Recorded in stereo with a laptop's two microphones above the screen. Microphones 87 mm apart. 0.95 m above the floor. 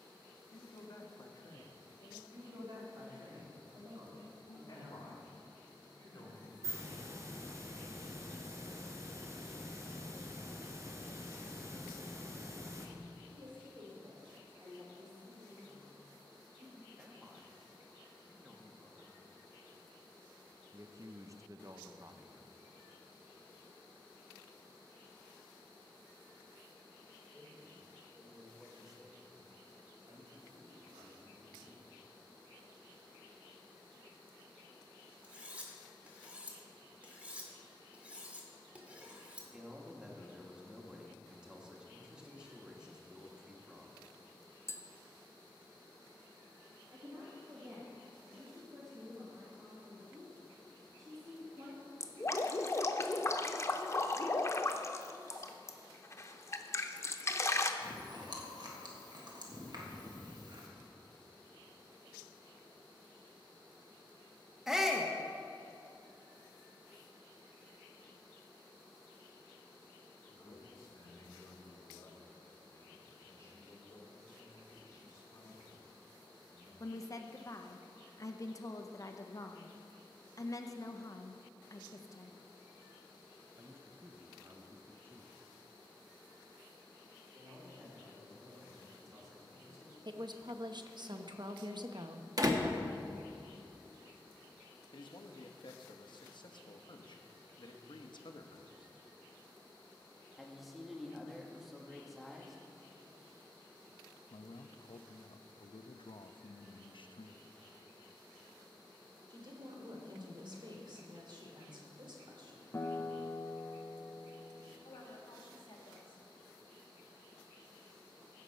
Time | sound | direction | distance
0.5 | a man speaking | 50° left (ahead or behind) | 1.3 m
2.3 | a man speaking | 55° right (ahead or behind) | 3 m
4.5 | a man speaking | 50° left (ahead or behind) | 4.5 m
6.6 | a hiss | 35° right (ahead or behind) | 2 m
13.3 | a woman speaking | 75° right (ahead or behind) | 4 m
16.8 | a man speaking | 10° right (ahead or behind) | 1.7 m
20.7 | a man speaking | 40° right (ahead or behind) | 0.6 m
27.3 | a man speaking | 5° right (ahead or behind) | 1.6 m
30.1 | a man speaking | 60° right (ahead or behind) | 2.5 m
35.2 | cutlery clinking | 15° right (ahead or behind) | 2.0 m
39.5 | a man speaking | 10° right (ahead or behind) | 1.2 m
44.7 | tapping | 30° left (ahead or behind) | 0.6 m
46.9 | a woman speaking | 45° right (ahead or behind) | 1.9 m
52.0 | dripping | 35° left (ahead or behind) | 0.6 m
57.8 | chewing | 55° right (ahead or behind) | 1.5 m
64.7 | a shout | 5° right (ahead or behind) | 0.6 m
70.3 | a man speaking | 35° left (ahead or behind) | 3 m
76.8 | a woman speaking | 40° left (ahead or behind) | 0.7 m
83.6 | a man speaking | 30° right (ahead or behind) | 0.6 m
87.3 | a man speaking | 30° right (ahead or behind) | 2 m
90.0 | a woman speaking | 55° right (ahead or behind) | 0.7 m
92.4 | a door slam | 45° right (ahead or behind) | 0.8 m
94.9 | a man speaking | 60° left (ahead or behind) | 0.8 m
100.4 | a man speaking | centre (ahead or behind) | 1.7 m
104.3 | a man speaking | 65° left (ahead or behind) | 0.6 m
109.3 | a woman speaking | 60° right (ahead or behind) | 2.5 m
112.7 | a guitar | 30° left (ahead or behind) | 0.6 m
114.8 | a woman speaking | 70° left (ahead or behind) | 2 m